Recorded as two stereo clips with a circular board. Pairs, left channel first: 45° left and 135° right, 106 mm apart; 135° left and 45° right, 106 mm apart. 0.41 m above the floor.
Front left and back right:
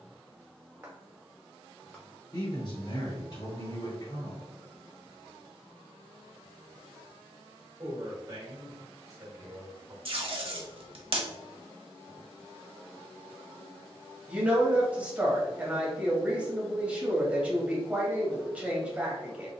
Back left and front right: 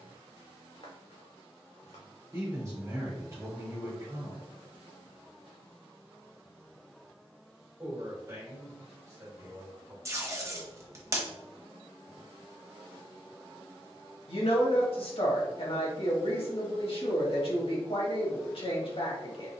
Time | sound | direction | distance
0.8 | footsteps | 160° left | 1.9 m
2.3 | a man speaking | 5° left | 1.8 m
7.8 | a man speaking | 95° right | 1.7 m
10.1 | tape being pulled | 105° right | 1.0 m
14.3 | a woman speaking | 150° left | 1.6 m